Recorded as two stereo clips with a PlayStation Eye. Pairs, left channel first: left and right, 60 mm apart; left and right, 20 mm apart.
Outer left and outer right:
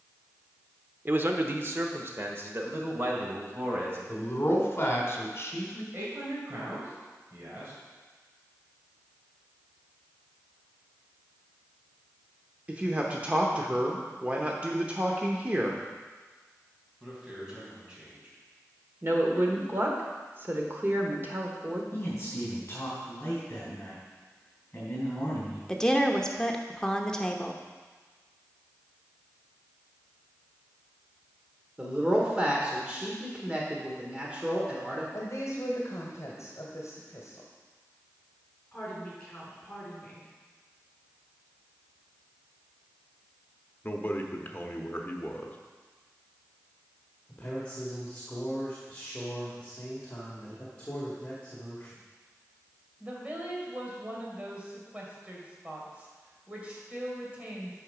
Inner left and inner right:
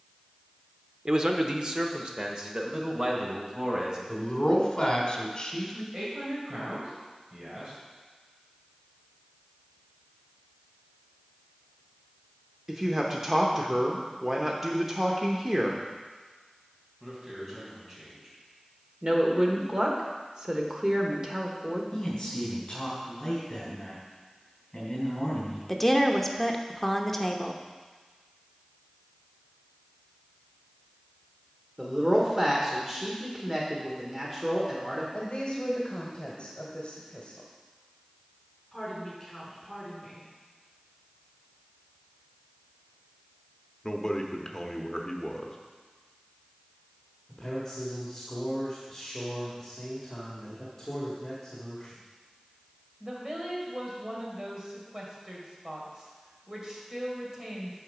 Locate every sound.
1.1 s a man speaking: 35° right (ahead or behind), 0.8 m; by 4.0 s 45° right (ahead or behind), 2 m
4.1 s a man speaking: 40° left (ahead or behind), 1.7 m
5.9 s a man speaking: 35° right (ahead or behind), 2.5 m
12.7 s a man speaking: 25° right (ahead or behind), 0.8 m
17.0 s a man speaking: 15° right (ahead or behind), 3.5 m
19.0 s a woman speaking: 40° right (ahead or behind), 1.4 m
21.9 s a man speaking: 35° left (ahead or behind), 4 m
25.7 s a woman speaking: 10° left (ahead or behind), 0.7 m
31.8 s a man speaking: 20° right (ahead or behind), 1.5 m
35.1 s a woman speaking: 50° left (ahead or behind), 1.5 m
38.7 s a woman speaking: 20° left (ahead or behind), 4 m
43.8 s a man speaking: 30° left (ahead or behind), 1.0 m
47.3 s a man speaking: 20° left (ahead or behind), 1.7 m
53.0 s a woman speaking: 25° right (ahead or behind), 2.5 m